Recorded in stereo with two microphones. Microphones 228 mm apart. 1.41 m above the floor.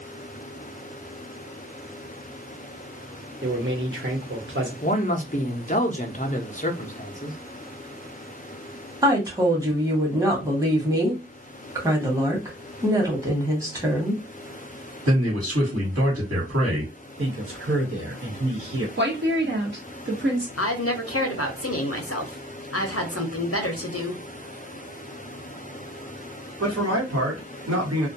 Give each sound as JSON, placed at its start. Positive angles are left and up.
{"t": 3.4, "sound": "a man speaking", "side_deg": -55, "distance_m": 1.0}
{"t": 4.8, "sound": "a man speaking", "side_deg": 35, "distance_m": 0.5}
{"t": 9.0, "sound": "a woman speaking", "side_deg": -15, "distance_m": 0.9}
{"t": 15.1, "sound": "a man speaking", "side_deg": -75, "distance_m": 1.4}
{"t": 17.2, "sound": "a man speaking", "side_deg": -65, "distance_m": 1.0}
{"t": 19.0, "sound": "a woman speaking", "side_deg": -50, "distance_m": 0.9}
{"t": 20.6, "sound": "a woman speaking", "side_deg": 75, "distance_m": 0.5}
{"t": 26.6, "sound": "a man speaking", "side_deg": -85, "distance_m": 1.2}